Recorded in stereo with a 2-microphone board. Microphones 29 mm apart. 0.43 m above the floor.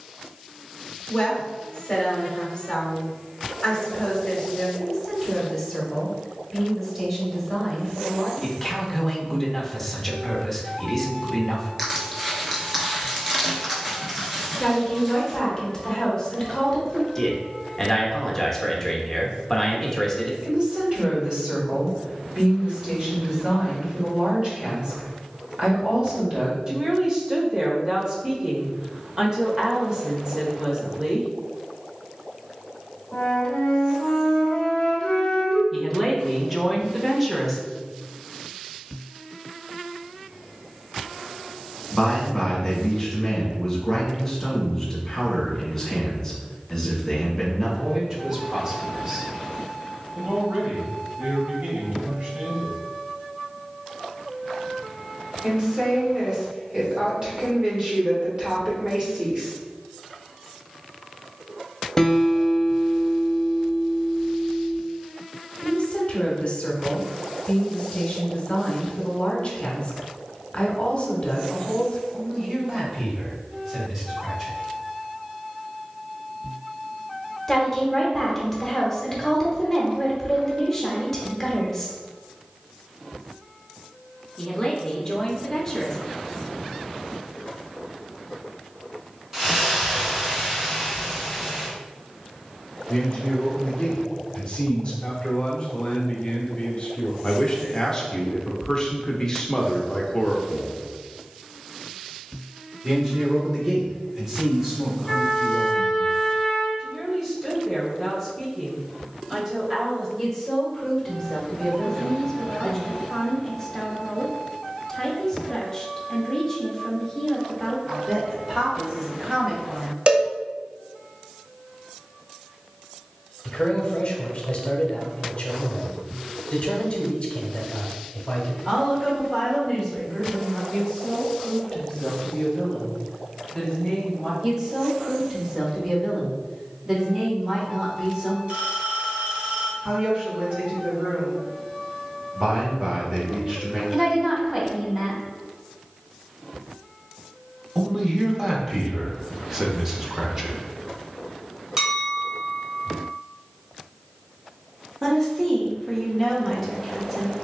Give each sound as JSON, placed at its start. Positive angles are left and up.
{"t": 1.1, "sound": "a woman speaking", "side_deg": 30, "distance_m": 1.3}
{"t": 4.8, "sound": "a woman speaking", "side_deg": -10, "distance_m": 1.2}
{"t": 8.4, "sound": "a man speaking", "side_deg": 5, "distance_m": 0.8}
{"t": 11.8, "sound": "crushing", "side_deg": -15, "distance_m": 1.1}
{"t": 14.6, "sound": "a woman speaking", "side_deg": 20, "distance_m": 1.3}
{"t": 17.1, "sound": "a man speaking", "side_deg": 15, "distance_m": 0.7}
{"t": 20.4, "sound": "a woman speaking", "side_deg": -40, "distance_m": 1.8}
{"t": 26.7, "sound": "a woman speaking", "side_deg": -30, "distance_m": 1.1}
{"t": 33.1, "sound": "a flute", "side_deg": 30, "distance_m": 0.9}
{"t": 35.7, "sound": "a woman speaking", "side_deg": -10, "distance_m": 0.8}
{"t": 41.9, "sound": "a man speaking", "side_deg": 10, "distance_m": 1.9}
{"t": 47.6, "sound": "a man speaking", "side_deg": -25, "distance_m": 0.7}
{"t": 50.1, "sound": "a man speaking", "side_deg": -65, "distance_m": 1.7}
{"t": 55.4, "sound": "a woman speaking", "side_deg": -30, "distance_m": 1.6}
{"t": 62.0, "sound": "a guitar", "side_deg": 20, "distance_m": 0.6}
{"t": 65.6, "sound": "a woman speaking", "side_deg": 40, "distance_m": 1.1}
{"t": 72.1, "sound": "a man speaking", "side_deg": -15, "distance_m": 1.9}
{"t": 77.5, "sound": "a woman speaking", "side_deg": 10, "distance_m": 1.0}
{"t": 84.4, "sound": "a woman speaking", "side_deg": 20, "distance_m": 0.8}
{"t": 89.3, "sound": "a splash", "side_deg": -20, "distance_m": 1.2}
{"t": 92.9, "sound": "a man speaking", "side_deg": 20, "distance_m": 1.0}
{"t": 95.0, "sound": "a man speaking", "side_deg": 40, "distance_m": 0.9}
{"t": 97.2, "sound": "a man speaking", "side_deg": 25, "distance_m": 0.8}
{"t": 102.8, "sound": "a man speaking", "side_deg": -15, "distance_m": 1.1}
{"t": 105.1, "sound": "a trumpet", "side_deg": 0, "distance_m": 1.6}
{"t": 106.8, "sound": "a woman speaking", "side_deg": -20, "distance_m": 1.8}
{"t": 110.2, "sound": "a woman speaking", "side_deg": 5, "distance_m": 1.6}
{"t": 111.8, "sound": "a woman speaking", "side_deg": 15, "distance_m": 0.7}
{"t": 117.9, "sound": "a woman speaking", "side_deg": -25, "distance_m": 1.3}
{"t": 120.1, "sound": "a cowbell", "side_deg": -40, "distance_m": 0.7}
{"t": 123.5, "sound": "a man speaking", "side_deg": 45, "distance_m": 1.1}
{"t": 128.7, "sound": "a woman speaking", "side_deg": -25, "distance_m": 1.5}
{"t": 130.7, "sound": "a woman speaking", "side_deg": 20, "distance_m": 1.4}
{"t": 134.4, "sound": "a woman speaking", "side_deg": -25, "distance_m": 1.3}
{"t": 138.5, "sound": "a phone ringing", "side_deg": -60, "distance_m": 1.1}
{"t": 139.8, "sound": "a woman speaking", "side_deg": -50, "distance_m": 1.8}
{"t": 142.3, "sound": "a man speaking", "side_deg": -30, "distance_m": 1.2}
{"t": 143.9, "sound": "a woman speaking", "side_deg": -20, "distance_m": 1.1}
{"t": 147.8, "sound": "a man speaking", "side_deg": -20, "distance_m": 0.8}
{"t": 151.8, "sound": "a clink", "side_deg": -25, "distance_m": 1.3}
{"t": 155.0, "sound": "a woman speaking", "side_deg": -5, "distance_m": 0.8}